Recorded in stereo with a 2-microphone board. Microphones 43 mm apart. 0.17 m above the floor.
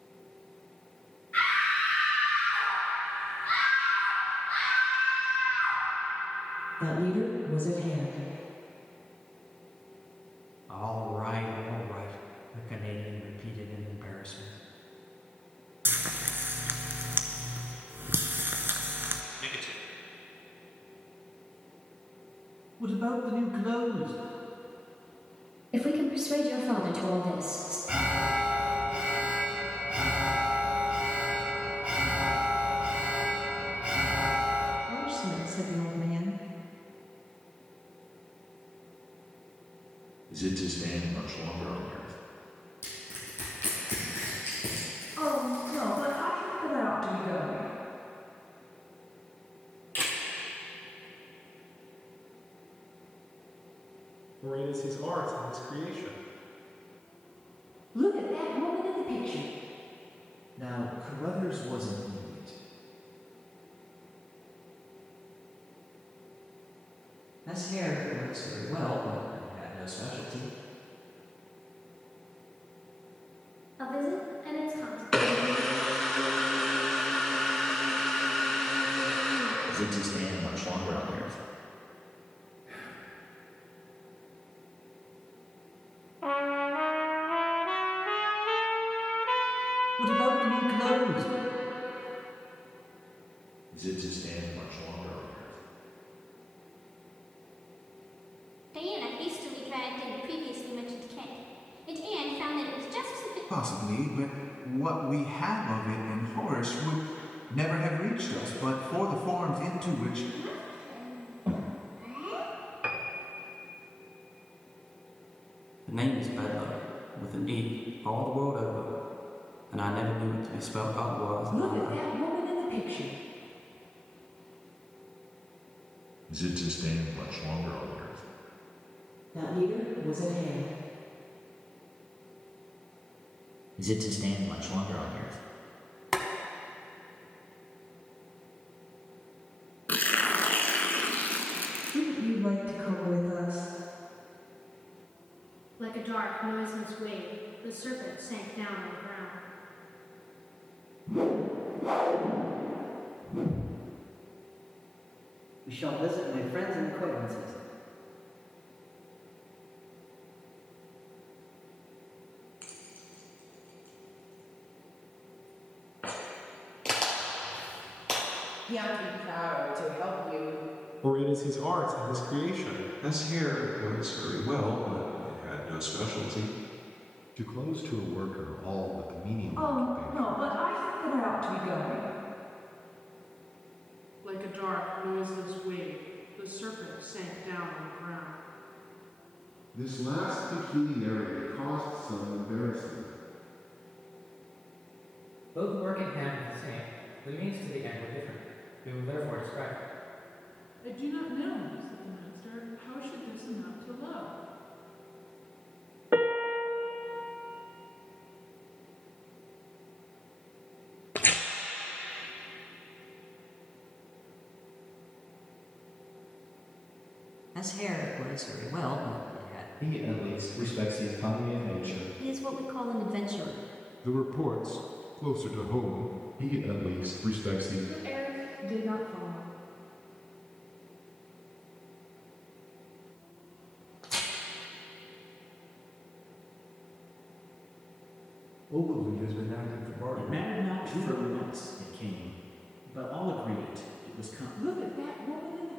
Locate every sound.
1.3 s a scream: 45° left (ahead or behind), 3 m
6.8 s a woman speaking: 65° left (ahead or behind), 3 m
10.7 s a man speaking: 20° left (ahead or behind), 1.2 m
15.8 s frying: 65° right (ahead or behind), 0.6 m
19.4 s a man speaking: 20° left (ahead or behind), 1.0 m
22.8 s a man speaking: 30° right (ahead or behind), 1.2 m
25.7 s a woman speaking: 15° right (ahead or behind), 2.5 m
27.9 s an alarm: 30° right (ahead or behind), 1.7 m
34.9 s a woman speaking: 20° right (ahead or behind), 1.1 m
40.3 s a man speaking: 10° left (ahead or behind), 2.5 m
42.8 s crushing: 75° left (ahead or behind), 3.5 m
45.2 s a woman speaking: 15° left (ahead or behind), 2 m
50.0 s a camera shutter: 50° left (ahead or behind), 2.5 m
54.4 s a man speaking: 5° left (ahead or behind), 2 m
58.0 s a woman speaking: 25° left (ahead or behind), 1.3 m
60.6 s a man speaking: 5° right (ahead or behind), 2 m
67.5 s a man speaking: 20° left (ahead or behind), 2.5 m
73.8 s a woman speaking: 25° left (ahead or behind), 3 m
75.1 s a blender: 10° left (ahead or behind), 1.1 m
79.7 s a man speaking: 5° left (ahead or behind), 2.5 m
82.7 s whispering: 10° left (ahead or behind), 2.5 m
86.2 s a trumpet: 25° left (ahead or behind), 0.7 m
90.0 s a man speaking: 10° right (ahead or behind), 1.3 m
93.7 s a man speaking: 50° left (ahead or behind), 3.5 m
98.7 s a woman speaking: 15° right (ahead or behind), 1.2 m
103.5 s a man speaking: 20° left (ahead or behind), 1.4 m
110.3 s a child speaking: 30° right (ahead or behind), 3 m
112.8 s a piano: 30° right (ahead or behind), 0.7 m
115.9 s a man speaking: centre (ahead or behind), 1.3 m
121.5 s a woman speaking: 70° left (ahead or behind), 3 m
126.3 s a man speaking: 20° right (ahead or behind), 1.6 m
129.3 s a woman speaking: 45° left (ahead or behind), 3 m
133.8 s a man speaking: 15° right (ahead or behind), 1.0 m
136.1 s boiling: centre (ahead or behind), 0.8 m
139.9 s tearing paper: 50° left (ahead or behind), 0.6 m
141.9 s a woman speaking: 40° right (ahead or behind), 1.5 m
145.8 s a woman speaking: 50° left (ahead or behind), 2.5 m
151.1 s a whoosh: 5° right (ahead or behind), 1.3 m
155.7 s a man speaking: 5° left (ahead or behind), 3 m
162.6 s keys jangling: 45° left (ahead or behind), 1.5 m
166.8 s a crack: 15° left (ahead or behind), 2 m
168.7 s a woman speaking: 5° left (ahead or behind), 3 m
171.0 s a man speaking: centre (ahead or behind), 1.2 m
173.0 s a man speaking: 15° right (ahead or behind), 2.5 m
177.4 s a man speaking: 35° left (ahead or behind), 1.2 m
179.6 s a woman speaking: 25° left (ahead or behind), 1.8 m
184.2 s a woman speaking: 40° right (ahead or behind), 1.5 m
189.7 s a man speaking: 30° left (ahead or behind), 1.9 m
195.6 s a man speaking: 55° left (ahead or behind), 3.5 m
200.8 s a woman speaking: 45° left (ahead or behind), 2.0 m
206.1 s a piano: 55° right (ahead or behind), 0.6 m
211.2 s tearing paper: 55° left (ahead or behind), 0.6 m
217.6 s a man speaking: 20° left (ahead or behind), 1.0 m
219.8 s a man speaking: 70° left (ahead or behind), 3.5 m
222.2 s a woman speaking: 25° right (ahead or behind), 1.0 m
224.0 s a man speaking: 20° left (ahead or behind), 1.1 m
226.4 s a man speaking: 45° right (ahead or behind), 1.8 m
227.9 s a woman speaking: 25° right (ahead or behind), 3 m
234.0 s tearing paper: 10° left (ahead or behind), 1.5 m
238.7 s a man speaking: 5° left (ahead or behind), 2.0 m
240.2 s a man speaking: 10° left (ahead or behind), 3 m
244.6 s a woman speaking: 10° left (ahead or behind), 1.5 m